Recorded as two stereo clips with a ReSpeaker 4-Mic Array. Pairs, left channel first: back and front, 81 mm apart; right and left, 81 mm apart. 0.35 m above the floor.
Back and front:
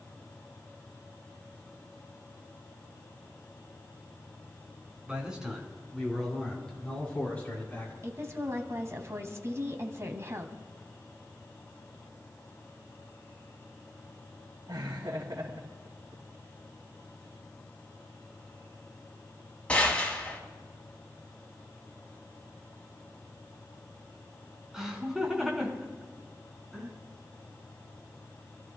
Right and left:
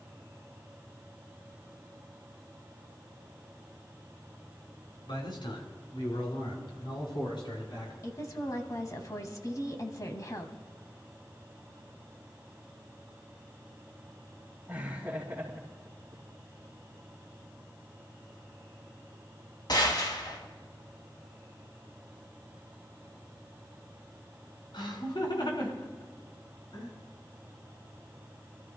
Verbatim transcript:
By this time, we were alarmed, and all four started back. Apis will likewise afford speedy and certain help.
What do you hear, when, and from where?
5.1 s a man speaking: 75° right, 4 m; by 7.9 s 110° right, 7 m
8.0 s a woman speaking: 50° right, 1.9 m
14.7 s laughter: 20° left, 2.5 m
19.7 s a gunshot: 105° right, 3 m
24.7 s laughter: 85° right, 4.5 m